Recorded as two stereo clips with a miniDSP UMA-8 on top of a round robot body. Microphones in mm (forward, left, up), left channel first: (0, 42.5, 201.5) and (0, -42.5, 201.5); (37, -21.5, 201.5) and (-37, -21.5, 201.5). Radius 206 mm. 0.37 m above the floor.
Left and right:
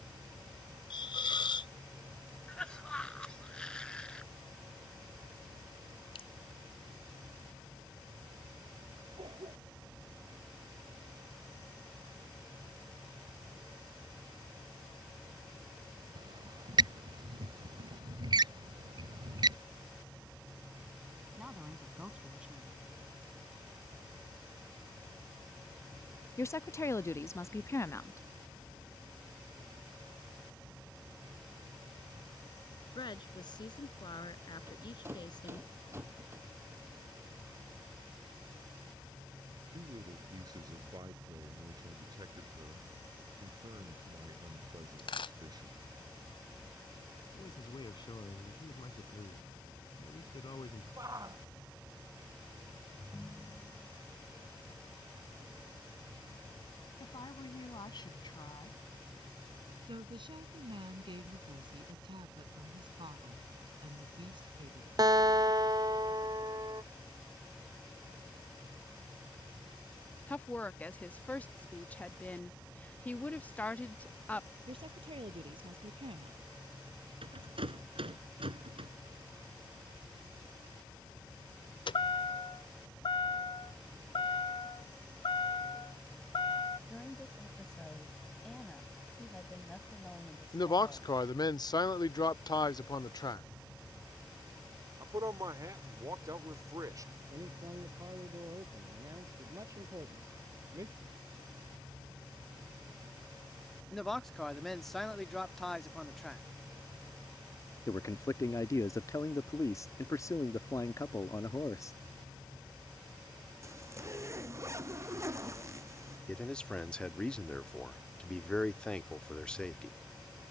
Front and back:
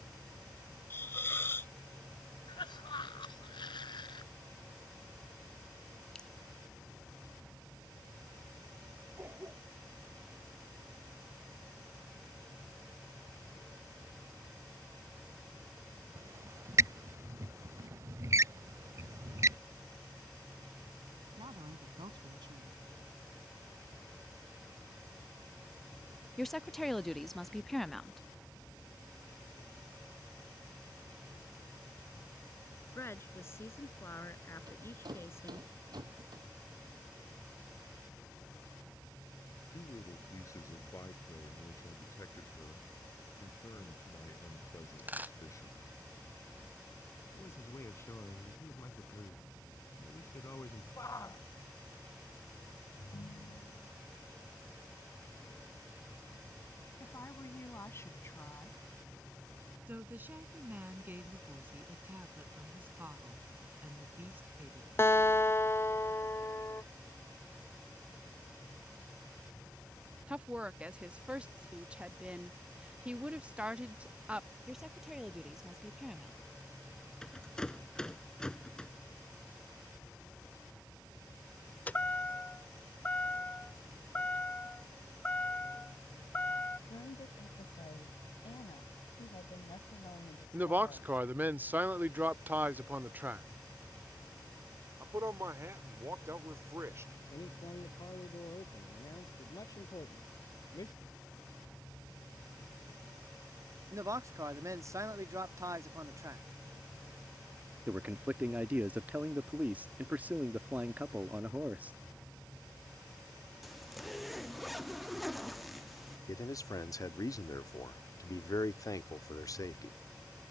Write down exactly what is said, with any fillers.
Your secretarial duties must be paramount. Dredge with seasoned flour after each basting. Two little pieces of bipray as I detected her, confirmed my unpleasant suspicion. It was his way of showing he was my superior. At least there's always an... Ah! If I were you, I should try. So the shaggy man gave Naboothy a tablet from his bottle, and the beast hated it. Tough work, as his first speech had been. He would have started up... Your secretarial duties must be paramount. During this episode, Anna, who had been left alone in the In the boxcar, the men silently dropped ties upon the track. I put on my hat and walked out refreshed. Then he flung the parlor door open and announced with much importance, Miss... In the boxcar, the men silently dropped ties upon the track. There were conflicting ideas of telling the police and pursuing the flying couple on a horse. Kit and his friends had reason, therefore, to be very thankful for their safety.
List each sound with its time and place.
0.9 s a hiss: 60° left
2.5 s a cough: 10° left
6.2 s dripping: 80° left
9.2 s a cough: 115° right
16.2 s a squeak: 125° right
21.4 s a woman speaking: 165° right
26.4 s a woman speaking: 85° left
33.0 s a woman speaking: 60° left
34.7 s a rattle: 150° right
39.7 s a man speaking: 50° right
45.0 s a dropped coin: 115° left
47.3 s a man speaking: 55° left
51.0 s a shout: 40° right
53.0 s a ringtone: 15° left
57.0 s a woman speaking: 55° left
59.9 s a woman speaking: 115° right
65.0 s a guitar: 55° right
70.3 s a woman speaking: 135° left
74.7 s a woman speaking: 95° right
77.2 s a rattle: 80° right
81.9 s a chime: 70° left
86.9 s a woman speaking: 10° left
90.5 s a man speaking: 120° left
95.0 s a man speaking: 130° right
97.3 s a man speaking: 35° right
103.9 s a man speaking: 175° left
107.9 s a man speaking: 120° left
113.6 s a zipper: 90° right
116.3 s a man speaking: 15° left